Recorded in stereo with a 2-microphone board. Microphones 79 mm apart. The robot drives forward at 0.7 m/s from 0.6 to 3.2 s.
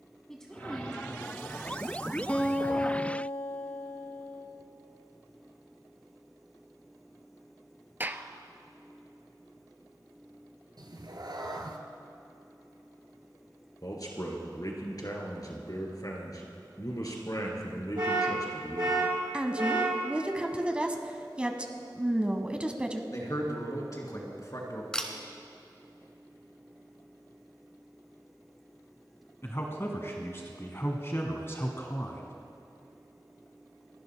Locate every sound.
0.3 s a woman speaking: 5° left (ahead or behind), 1.3 m
2.3 s a guitar: 20° left (ahead or behind), 1.1 m; by 4.5 s 15° left (ahead or behind), 1.6 m
8.0 s a gunshot: 25° right (ahead or behind), 0.6 m
10.8 s a cat meowing: 60° right (ahead or behind), 1.2 m
13.8 s a man speaking: 50° left (ahead or behind), 2.5 m
18.0 s an alarm: 80° right, 5 m
19.3 s a woman speaking: 15° right (ahead or behind), 1.0 m
23.1 s a man speaking: 50° left (ahead or behind), 2.5 m
24.9 s a camera shutter: 10° left (ahead or behind), 1.4 m
29.4 s a man speaking: 35° left (ahead or behind), 1.3 m